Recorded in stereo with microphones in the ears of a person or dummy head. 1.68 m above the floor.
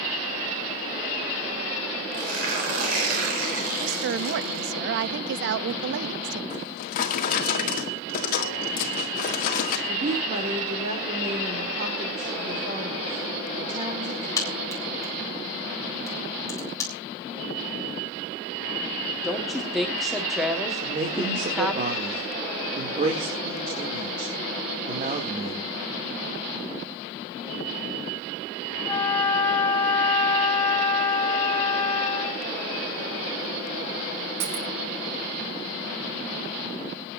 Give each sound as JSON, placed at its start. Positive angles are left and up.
{"t": 2.1, "sound": "tearing paper", "side_deg": -50, "distance_m": 5.5}
{"t": 3.8, "sound": "a woman speaking", "side_deg": -65, "distance_m": 0.6}
{"t": 6.5, "sound": "a drawer", "side_deg": 50, "distance_m": 1.9}
{"t": 9.9, "sound": "a woman speaking", "side_deg": -40, "distance_m": 3.0}
{"t": 14.4, "sound": "a crack", "side_deg": 15, "distance_m": 4.0}
{"t": 19.2, "sound": "a woman speaking", "side_deg": -5, "distance_m": 1.4}
{"t": 20.8, "sound": "a man speaking", "side_deg": -40, "distance_m": 2.5}
{"t": 28.9, "sound": "a trumpet", "side_deg": 15, "distance_m": 3.0}
{"t": 34.4, "sound": "a dropped coin", "side_deg": -60, "distance_m": 1.9}